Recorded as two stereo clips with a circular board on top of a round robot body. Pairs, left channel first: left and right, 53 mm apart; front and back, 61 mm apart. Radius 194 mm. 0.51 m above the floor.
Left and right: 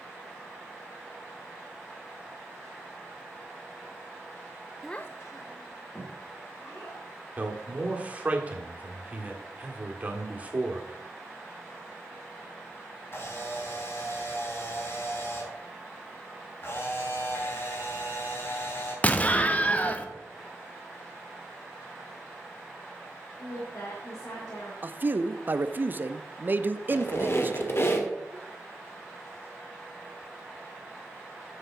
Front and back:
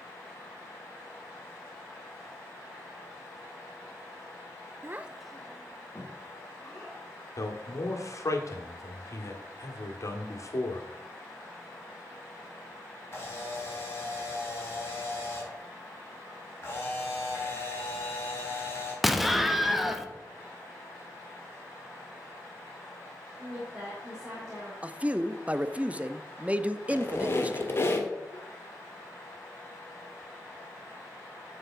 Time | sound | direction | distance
4.8 | a child speaking | straight behind | 0.5 m
7.4 | a man speaking | 30° right | 1.7 m
13.1 | a camera shutter | 55° left | 3.5 m
19.0 | an explosion | 95° left | 1.1 m
23.4 | a woman speaking | 105° left | 2 m
24.8 | a man speaking | 120° right | 0.8 m
26.9 | a squeak | 50° left | 1.5 m